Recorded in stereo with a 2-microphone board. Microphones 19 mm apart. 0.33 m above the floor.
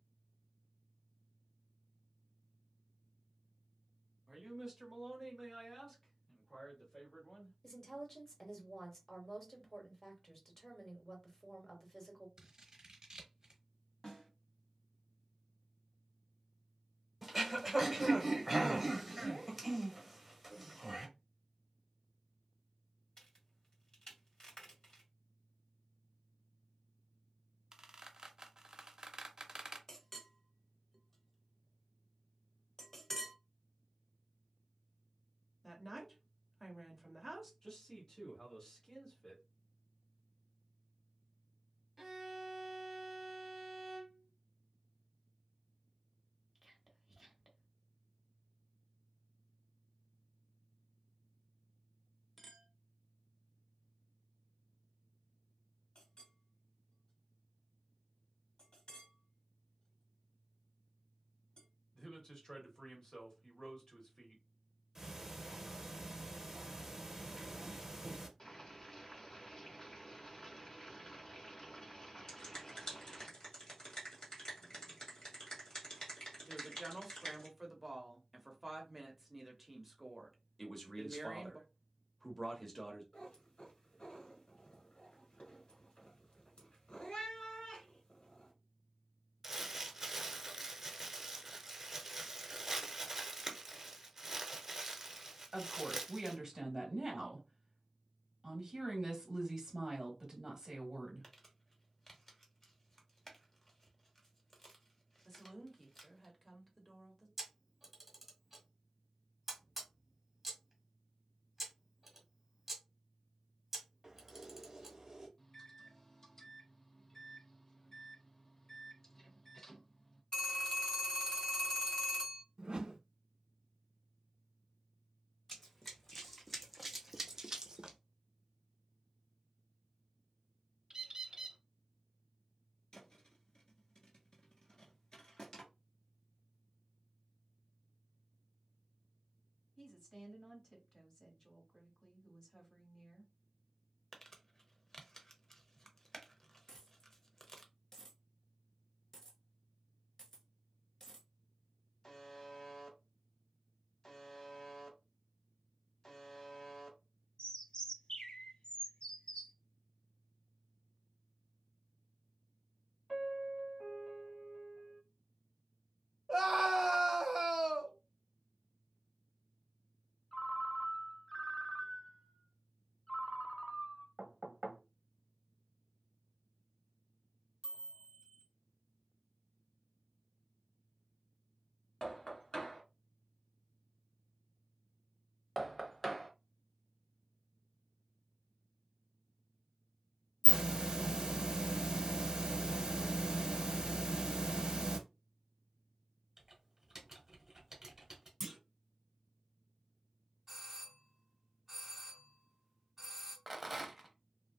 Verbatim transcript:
"Are you Mister Maloney, may I ask?" inquired the favored one. His intelligence and his wants are most important factors determining what the form of the physical... That night, I ran from the house. Just see, too, how those skins fit. The hypnotist tried to free himself. He rose to his feet. There was a general scramble for the ball, and for five minutes, neither team scored. It was Rita's father, who brought his daughter's... Of course, we understand that now. On hearing this, Lizzie smiled, but did not say a word. The saloon keeper had come to the door of the... He's a standing on tiptoe, said Joel critically, who was hovering near.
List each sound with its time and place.
4.3 s a man speaking: 25° right (ahead or behind), 1.5 m; by 7.6 s 45° left (ahead or behind), 1.8 m
7.6 s a woman speaking: 25° left (ahead or behind), 1.1 m
12.4 s scissors: 40° right (ahead or behind), 1.0 m
14.0 s a snare drum: 30° left (ahead or behind), 1.7 m
17.2 s throat clearing: 5° right (ahead or behind), 1.2 m
23.2 s a crack: 45° left (ahead or behind), 1.9 m
27.7 s a squeak: 40° right (ahead or behind), 0.5 m
29.9 s a clink: 20° left (ahead or behind), 0.7 m
35.6 s a woman speaking: centre (ahead or behind), 0.8 m
37.6 s a man speaking: 35° left (ahead or behind), 1.7 m
42.0 s a violin: 10° right (ahead or behind), 0.8 m
46.5 s whispering: 10° right (ahead or behind), 1.2 m
52.4 s a clink: 5° left (ahead or behind), 0.8 m
56.0 s a clink: 60° left (ahead or behind), 1.7 m
61.9 s a man speaking: 35° left (ahead or behind), 1.1 m
65.0 s ticking: 20° right (ahead or behind), 1.1 m
68.4 s boiling: 40° left (ahead or behind), 1.8 m
72.3 s a finger snap: 45° left (ahead or behind), 1.4 m
76.5 s a woman speaking: 5° right (ahead or behind), 0.8 m
80.6 s a man speaking: 15° left (ahead or behind), 0.8 m
83.1 s a cat meowing: 75° left (ahead or behind), 1.5 m
89.4 s crumpling: 20° right (ahead or behind), 0.8 m
95.5 s a woman speaking: 30° right (ahead or behind), 1.2 m
101.2 s crumpling: 20° left (ahead or behind), 1.0 m
105.2 s a woman speaking: 20° left (ahead or behind), 1.0 m
107.4 s a camera shutter: 5° right (ahead or behind), 1.5 m
114.0 s keys jangling: 30° right (ahead or behind), 1.0 m
115.4 s a microwave: 25° left (ahead or behind), 0.6 m
120.3 s a phone ringing: 40° left (ahead or behind), 1.8 m
122.6 s a whoosh: 55° right (ahead or behind), 0.7 m
125.5 s running footsteps: 25° left (ahead or behind), 1.4 m; by 128.0 s 55° right (ahead or behind), 0.7 m
130.9 s a bird: 40° right (ahead or behind), 0.5 m
132.9 s a thud: 50° left (ahead or behind), 1.2 m
139.8 s a woman speaking: 25° left (ahead or behind), 1.9 m
144.1 s crumpling: 30° left (ahead or behind), 0.6 m
146.7 s a dropped coin: 30° left (ahead or behind), 1.3 m
152.0 s a buzzer: 40° left (ahead or behind), 0.8 m
157.4 s a bird: 65° left (ahead or behind), 0.5 m
163.1 s a piano: 20° left (ahead or behind), 1.8 m
166.3 s a scream: 25° right (ahead or behind), 1.0 m
170.3 s a ringtone: 25° left (ahead or behind), 0.5 m
174.2 s knocking: 40° right (ahead or behind), 1.0 m
177.6 s a chime: 20° right (ahead or behind), 1.7 m
182.0 s knocking: 50° left (ahead or behind), 1.6 m
185.6 s knocking: 15° left (ahead or behind), 0.7 m
190.4 s a hiss: 65° right (ahead or behind), 0.6 m
196.4 s typing on a keyboard: 20° right (ahead or behind), 1.5 m
198.4 s a clunk: 20° right (ahead or behind), 1.6 m
200.5 s a doorbell: 20° right (ahead or behind), 1.6 m
203.5 s a rattle: 5° right (ahead or behind), 0.6 m